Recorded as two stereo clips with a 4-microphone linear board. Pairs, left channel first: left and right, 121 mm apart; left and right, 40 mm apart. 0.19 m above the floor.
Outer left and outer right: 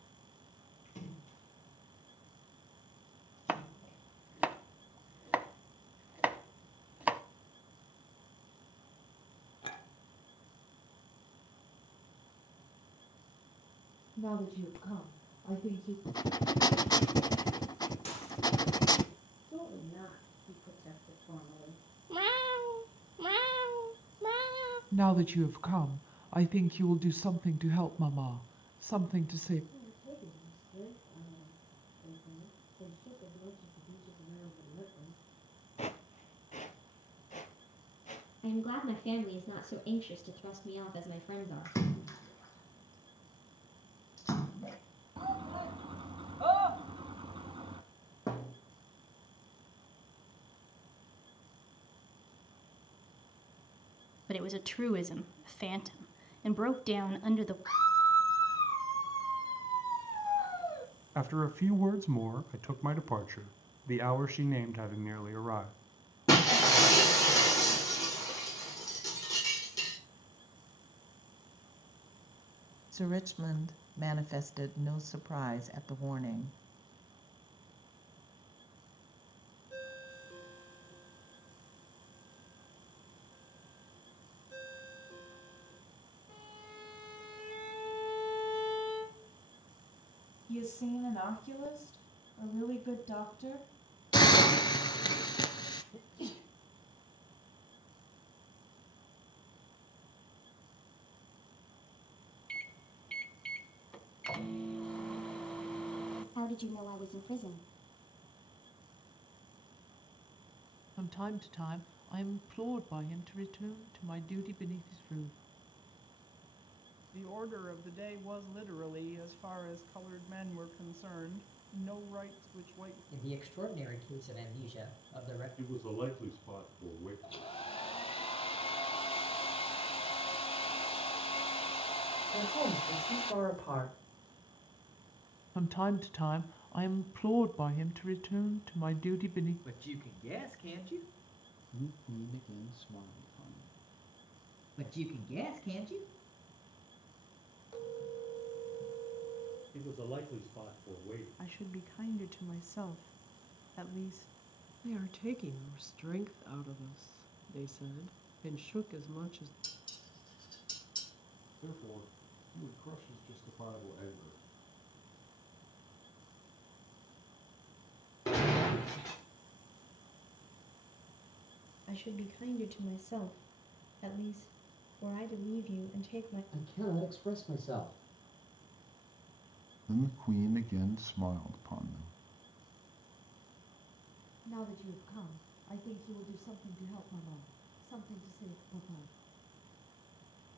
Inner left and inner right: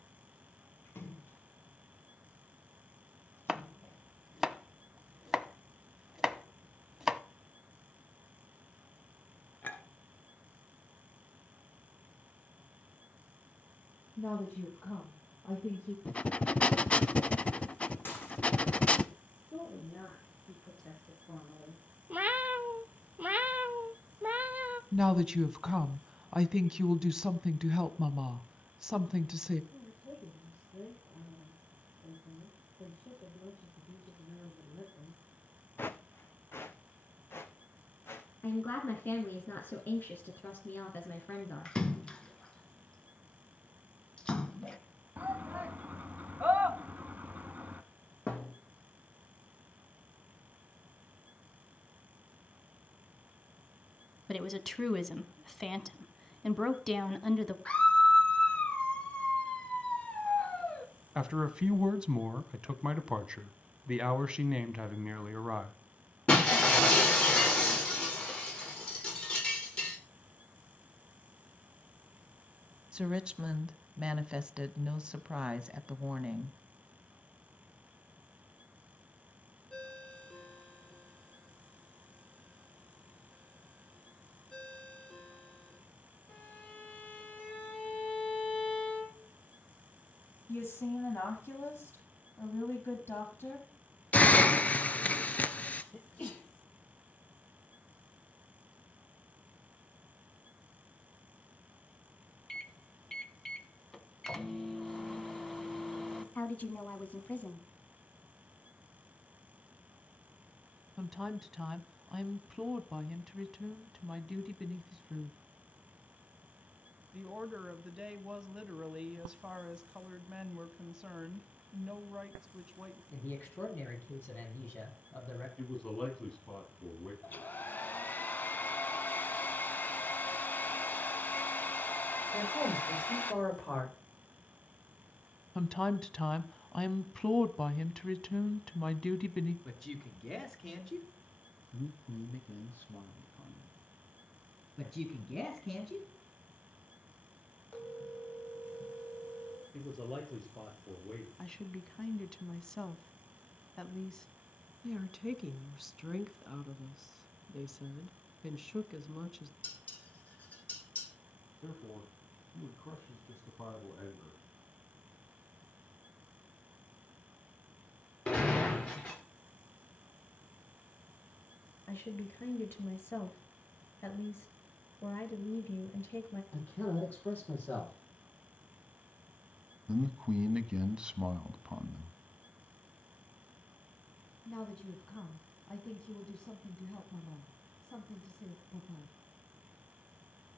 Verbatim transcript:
Now that you have come, I think you... Absolutely not, he protested formally. Meow, meow, meow. Now that you have come, I think you will do something to help Mama. Something to save... Oh, take it in strength, Anna, they say. They shook as much as the beaches around would let them. I am glad my family is not so anxious to thrust me off as my friends are. But it was a truism, a phantom, and broke down under the... After a few words more, I took my departure, the hour she named having nearly arrived. Sir Richmond manifested no surprise at the warning. He has seen an oculist, a really good doctor. How did you know I was in prison? From time to time, I am implored by him to return to my duty beneath his roof. The order of the day was literally, as far as colored men were concerned, no rights which white... In the extraordinary case of amnesia of the... It was a likely spot for witness. Their homes were too far apart. From time to time, I am implored by him to return to my duty beneath... But you can guess, can't you? Ruth Boone again smiled upon him. But you can guess, can't you? It was a likely spot for waiting. I should be kinder to myself, at least. They are taking our strength out of us, they said, and shook as much as... Therefore, he would crush his justifiable anger. I should be kinder to myself, at least, were I to leave you and take my... I cannot express myself. Then the Queen again smiled upon them. Now that you have come, I think you will do something to help Mama. Something to save Papa.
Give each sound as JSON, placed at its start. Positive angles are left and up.
{"t": 0.8, "sound": "a splash", "side_deg": 75, "distance_m": 3.0}
{"t": 3.5, "sound": "chopping", "side_deg": -15, "distance_m": 1.0}
{"t": 9.6, "sound": "a clink", "side_deg": 45, "distance_m": 2.0}
{"t": 14.2, "sound": "a woman speaking", "side_deg": 40, "distance_m": 5.5}
{"t": 16.1, "sound": "breathing", "side_deg": 35, "distance_m": 0.6}
{"t": 18.1, "sound": "dishes clattering", "side_deg": 55, "distance_m": 6.0}
{"t": 19.5, "sound": "a woman speaking", "side_deg": 15, "distance_m": 9.0}
{"t": 22.1, "sound": "a cat meowing", "side_deg": -40, "distance_m": 0.7}
{"t": 24.9, "sound": "a woman speaking", "side_deg": -15, "distance_m": 1.0}
{"t": 29.7, "sound": "a woman speaking", "side_deg": 45, "distance_m": 6.5}
{"t": 35.8, "sound": "footsteps", "side_deg": 65, "distance_m": 1.4}
{"t": 38.4, "sound": "a woman speaking", "side_deg": 50, "distance_m": 2.5}
{"t": 41.6, "sound": "a splash", "side_deg": 25, "distance_m": 1.4}
{"t": 45.2, "sound": "a shout", "side_deg": -45, "distance_m": 1.4}
{"t": 48.3, "sound": "a thud", "side_deg": 30, "distance_m": 3.5}
{"t": 54.3, "sound": "a woman speaking", "side_deg": 5, "distance_m": 1.4}
{"t": 57.6, "sound": "a scream", "side_deg": 30, "distance_m": 2.5}
{"t": 61.1, "sound": "a man speaking", "side_deg": -20, "distance_m": 1.1}
{"t": 66.3, "sound": "breaking glass", "side_deg": 25, "distance_m": 9.0}
{"t": 72.9, "sound": "a woman speaking", "side_deg": -25, "distance_m": 1.2}
{"t": 79.7, "sound": "a ringtone", "side_deg": 20, "distance_m": 4.5}
{"t": 86.3, "sound": "a violin", "side_deg": 40, "distance_m": 9.5}
{"t": 90.5, "sound": "a woman speaking", "side_deg": 70, "distance_m": 5.0}
{"t": 94.1, "sound": "a hiss", "side_deg": 35, "distance_m": 1.2}
{"t": 95.9, "sound": "a sneeze", "side_deg": 35, "distance_m": 5.5}
{"t": 102.5, "sound": "a microwave", "side_deg": 5, "distance_m": 1.4}
{"t": 106.3, "sound": "a woman speaking", "side_deg": 40, "distance_m": 1.7}
{"t": 111.0, "sound": "a woman speaking", "side_deg": -5, "distance_m": 1.1}
{"t": 117.1, "sound": "a woman speaking", "side_deg": -20, "distance_m": 1.0}
{"t": 123.1, "sound": "a man speaking", "side_deg": 50, "distance_m": 8.0}
{"t": 125.6, "sound": "a man speaking", "side_deg": 15, "distance_m": 8.0}
{"t": 127.2, "sound": "a hair dryer", "side_deg": 50, "distance_m": 0.8}
{"t": 132.3, "sound": "a woman speaking", "side_deg": 25, "distance_m": 8.0}
{"t": 135.6, "sound": "a woman speaking", "side_deg": 20, "distance_m": 1.0}
{"t": 139.7, "sound": "a man speaking", "side_deg": 10, "distance_m": 3.5}
{"t": 141.7, "sound": "a man speaking", "side_deg": 45, "distance_m": 2.5}
{"t": 144.8, "sound": "a man speaking", "side_deg": 5, "distance_m": 4.0}
{"t": 147.7, "sound": "a phone ringing", "side_deg": 45, "distance_m": 10.0}
{"t": 149.7, "sound": "a man speaking", "side_deg": 15, "distance_m": 7.5}
{"t": 151.4, "sound": "a woman speaking", "side_deg": 20, "distance_m": 1.1}
{"t": 154.8, "sound": "a woman speaking", "side_deg": -5, "distance_m": 1.4}
{"t": 159.6, "sound": "dishes clattering", "side_deg": 40, "distance_m": 5.0}
{"t": 161.6, "sound": "a man speaking", "side_deg": 65, "distance_m": 6.0}
{"t": 168.2, "sound": "a gunshot", "side_deg": 30, "distance_m": 9.0}
{"t": 171.9, "sound": "a woman speaking", "side_deg": 70, "distance_m": 4.5}
{"t": 176.5, "sound": "a man speaking", "side_deg": 45, "distance_m": 6.5}
{"t": 179.9, "sound": "a man speaking", "side_deg": -25, "distance_m": 1.3}
{"t": 184.4, "sound": "a woman speaking", "side_deg": 20, "distance_m": 1.9}